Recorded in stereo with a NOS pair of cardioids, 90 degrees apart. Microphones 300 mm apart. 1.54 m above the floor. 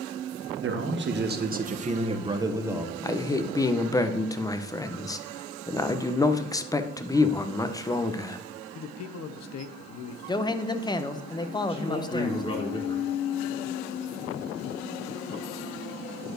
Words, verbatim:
There always existed such a feeling of brotherly love. I hate being a burden to my friends, and I do not expect to be one much longer. The people of the state... Joe handed them candles, and they followed him upstairs.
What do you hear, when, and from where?
0.6 s a man speaking: 45° right, 2.0 m; by 2.9 s 5° right, 1.6 m
3.0 s a man speaking: 10° left, 1.2 m
8.8 s a man speaking: 60° left, 1.2 m
10.3 s a man speaking: 15° left, 1.1 m
11.7 s a man speaking: 20° left, 5 m